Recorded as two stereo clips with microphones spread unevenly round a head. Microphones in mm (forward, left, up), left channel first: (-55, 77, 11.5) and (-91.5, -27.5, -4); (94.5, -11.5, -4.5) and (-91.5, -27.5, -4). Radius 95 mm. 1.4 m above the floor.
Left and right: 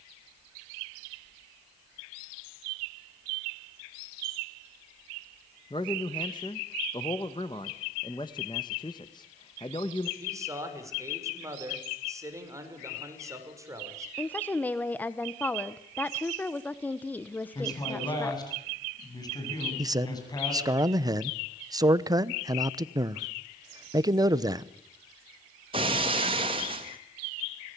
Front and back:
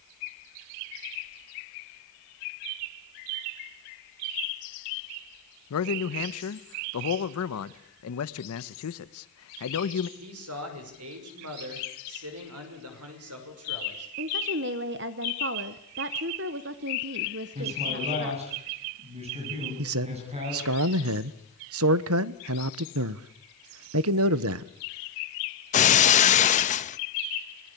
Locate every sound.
5.7 s a man speaking: straight ahead, 1.2 m
10.2 s a man speaking: 170° right, 6 m
14.2 s a woman speaking: 150° left, 1.1 m
17.6 s a man speaking: 125° left, 9.5 m
19.8 s a man speaking: 165° right, 1.0 m
25.7 s breaking glass: 45° right, 1.0 m